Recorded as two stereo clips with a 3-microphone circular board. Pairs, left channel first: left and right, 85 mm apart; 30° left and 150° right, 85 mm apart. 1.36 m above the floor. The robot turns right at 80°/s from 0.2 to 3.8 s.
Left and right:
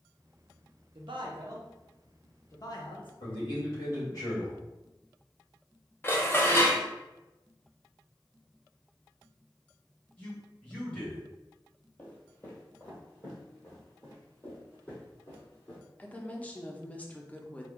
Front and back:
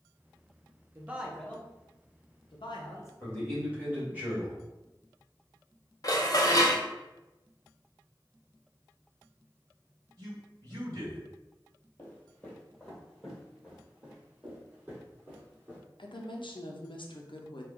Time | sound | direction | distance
0.9 | a man speaking | 90° right | 0.8 m
3.2 | a man speaking | 90° left | 1.8 m
6.0 | dishes clattering | 40° left | 0.6 m
10.2 | a man speaking | 165° left | 1.9 m
12.0 | footsteps | 60° left | 1.4 m
16.0 | a woman speaking | 20° left | 0.6 m